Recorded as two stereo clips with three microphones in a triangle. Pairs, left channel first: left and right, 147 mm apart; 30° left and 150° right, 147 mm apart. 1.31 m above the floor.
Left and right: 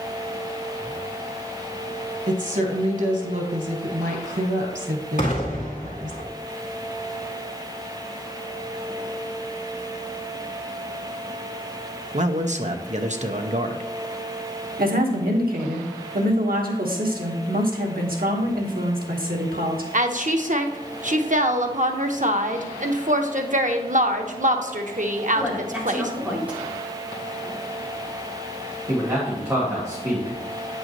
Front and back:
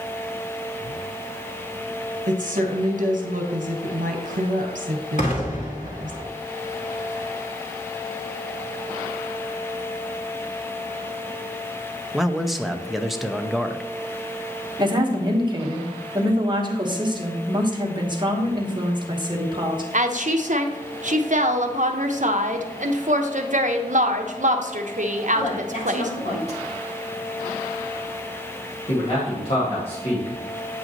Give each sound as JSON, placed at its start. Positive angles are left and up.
{"t": 2.3, "sound": "a woman speaking", "azimuth_deg": -120, "distance_m": 1.4}
{"t": 5.2, "sound": "an explosion", "azimuth_deg": 60, "distance_m": 2.0}
{"t": 12.1, "sound": "a man speaking", "azimuth_deg": -60, "distance_m": 0.6}
{"t": 14.8, "sound": "a woman speaking", "azimuth_deg": -90, "distance_m": 1.3}
{"t": 19.9, "sound": "a woman speaking", "azimuth_deg": -120, "distance_m": 0.8}
{"t": 25.4, "sound": "a woman speaking", "azimuth_deg": -10, "distance_m": 3.0}
{"t": 28.9, "sound": "a man speaking", "azimuth_deg": -20, "distance_m": 1.8}